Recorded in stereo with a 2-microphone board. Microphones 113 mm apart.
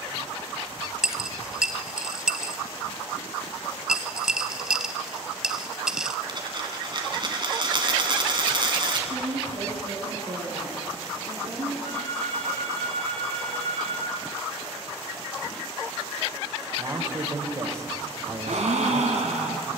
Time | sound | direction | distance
1.0 | a dropped coin | 5° right (ahead or behind) | 0.8 m
6.3 | a dropped coin | 40° right (ahead or behind) | 2.5 m
9.1 | a woman speaking | 50° right (ahead or behind) | 6 m
11.8 | a phone ringing | 90° left | 8 m
16.8 | a man speaking | 45° right (ahead or behind) | 2 m
18.4 | a gasp | 80° right | 3 m